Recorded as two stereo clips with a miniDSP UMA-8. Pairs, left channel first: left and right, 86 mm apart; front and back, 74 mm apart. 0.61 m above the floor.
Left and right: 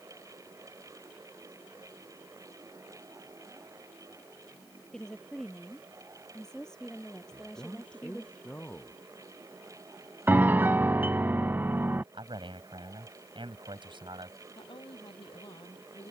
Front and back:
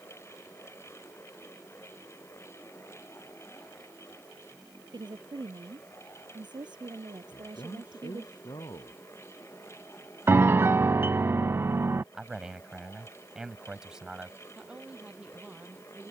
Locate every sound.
4.9 s a woman speaking: 175° left
7.3 s a man speaking: 15° left
10.3 s a piano: 145° right
12.1 s a man speaking: 100° right
14.5 s a woman speaking: 105° left